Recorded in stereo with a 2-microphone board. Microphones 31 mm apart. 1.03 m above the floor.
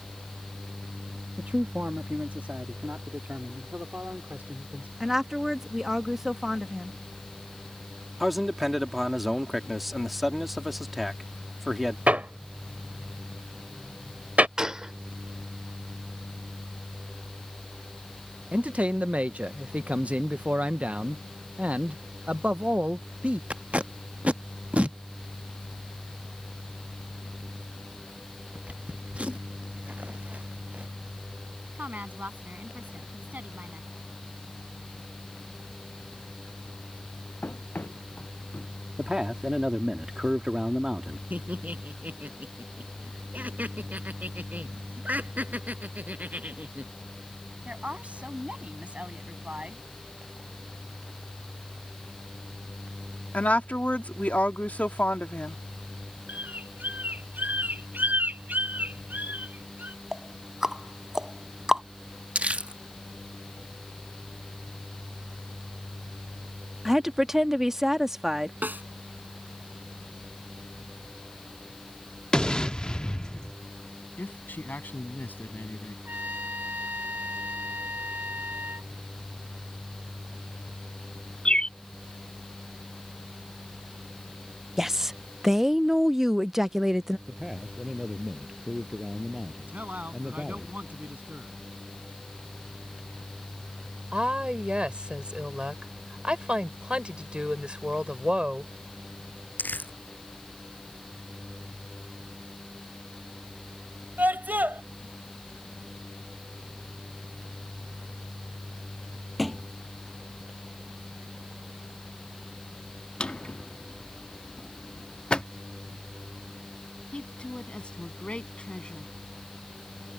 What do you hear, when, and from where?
1.4 s a man speaking: 65° right (ahead or behind); by 4.9 s 70° right (ahead or behind)
5.0 s a woman speaking: 15° right (ahead or behind)
8.2 s a man speaking: 5° right (ahead or behind)
12.1 s hammering: 55° right (ahead or behind)
14.6 s a gunshot: 20° right (ahead or behind)
18.5 s a man speaking: 50° right (ahead or behind)
23.5 s tape being pulled: 45° right (ahead or behind)
28.6 s footsteps: 50° right (ahead or behind); by 30.9 s 55° right (ahead or behind)
31.8 s a woman speaking: 60° right (ahead or behind)
37.4 s running footsteps: 80° left
39.0 s a man speaking: 25° right (ahead or behind)
41.3 s laughter: 60° right (ahead or behind)
47.6 s a woman speaking: 45° right (ahead or behind)
53.3 s a woman speaking: 60° left (ahead or behind)
56.3 s a bird: 75° right (ahead or behind)
60.1 s ticking: 15° right (ahead or behind)
62.4 s crumpling: 45° right (ahead or behind)
66.8 s a woman speaking: 10° right (ahead or behind)
68.6 s a snare drum: 85° right
72.3 s an explosion: 25° left (ahead or behind)
74.2 s a man speaking: 85° left
76.0 s a trumpet: 85° right
81.5 s a bird: 35° left (ahead or behind)
84.8 s a woman speaking: 10° right (ahead or behind)
87.3 s a man speaking: 20° right (ahead or behind)
89.7 s a man speaking: 65° right (ahead or behind)
94.1 s a woman speaking: 35° right (ahead or behind)
99.6 s crumpling: 85° left
104.2 s a scream: 75° right (ahead or behind)
109.4 s a thud: centre (ahead or behind)
113.2 s a drawer: 30° left (ahead or behind)
117.1 s a woman speaking: 35° left (ahead or behind)